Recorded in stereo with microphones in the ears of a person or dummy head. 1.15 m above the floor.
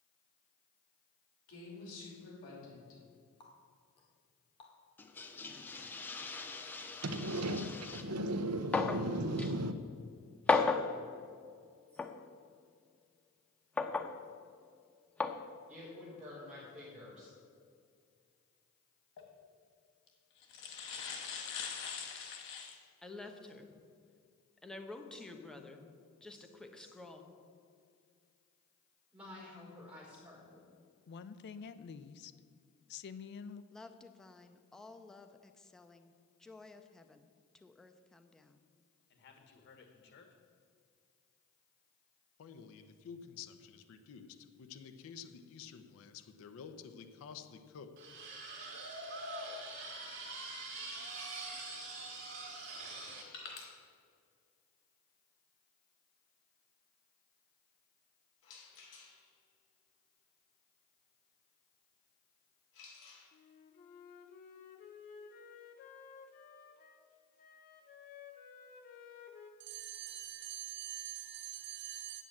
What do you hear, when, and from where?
1.5 s a woman speaking: 80° left, 5 m
3.4 s a running tap: 30° left (ahead or behind), 1.9 m
5.0 s a toilet flushing: 10° left (ahead or behind), 1.0 m
7.0 s a sliding door: 80° right, 0.5 m
8.7 s a clink: 5° left (ahead or behind), 0.6 m
15.7 s a woman speaking: 5° right (ahead or behind), 3 m
19.2 s crumpling: 65° left (ahead or behind), 1.9 m
23.0 s a woman speaking: centre (ahead or behind), 1.1 m
29.1 s a woman speaking: 10° right (ahead or behind), 4.5 m
31.1 s a woman speaking: 55° left (ahead or behind), 0.6 m
33.7 s a woman speaking: centre (ahead or behind), 0.5 m
39.1 s a man speaking: 55° left (ahead or behind), 1.5 m
42.4 s a man speaking: 75° left (ahead or behind), 0.9 m
48.0 s a splash: 60° right (ahead or behind), 1.8 m
53.3 s crushing: 55° left (ahead or behind), 3 m
58.4 s a rattle: 75° left (ahead or behind), 3 m
63.3 s a flute: 40° left (ahead or behind), 0.9 m
69.6 s a bell: 55° right (ahead or behind), 0.5 m